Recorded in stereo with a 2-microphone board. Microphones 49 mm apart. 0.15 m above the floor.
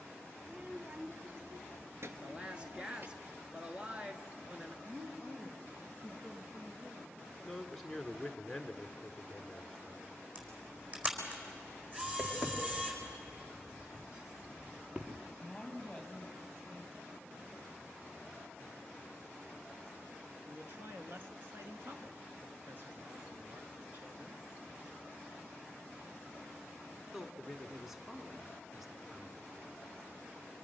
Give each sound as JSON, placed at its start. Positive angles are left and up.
{"t": 0.4, "sound": "a child speaking", "side_deg": -25, "distance_m": 1.7}
{"t": 2.1, "sound": "a woman speaking", "side_deg": -25, "distance_m": 1.6}
{"t": 4.8, "sound": "a woman speaking", "side_deg": -50, "distance_m": 4.5}
{"t": 7.4, "sound": "a man speaking", "side_deg": 0, "distance_m": 1.5}
{"t": 10.3, "sound": "a camera shutter", "side_deg": -30, "distance_m": 4.5}
{"t": 12.0, "sound": "tapping", "side_deg": -20, "distance_m": 4.0}
{"t": 15.4, "sound": "a woman speaking", "side_deg": 10, "distance_m": 3.5}
{"t": 20.5, "sound": "a man speaking", "side_deg": -45, "distance_m": 1.8}
{"t": 27.0, "sound": "a man speaking", "side_deg": -5, "distance_m": 1.2}